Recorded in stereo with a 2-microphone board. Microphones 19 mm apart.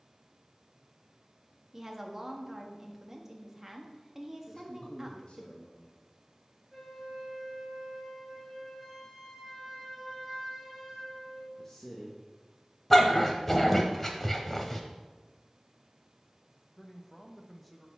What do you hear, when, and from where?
1.7 s a woman speaking: 15° right (ahead or behind), 1.4 m
4.4 s a man speaking: 55° left (ahead or behind), 1.5 m
6.7 s a flute: 10° right (ahead or behind), 2.5 m
11.6 s a man speaking: 25° left (ahead or behind), 1.1 m
12.9 s a dog barking: 15° left (ahead or behind), 1.1 m
16.8 s a man speaking: centre (ahead or behind), 0.8 m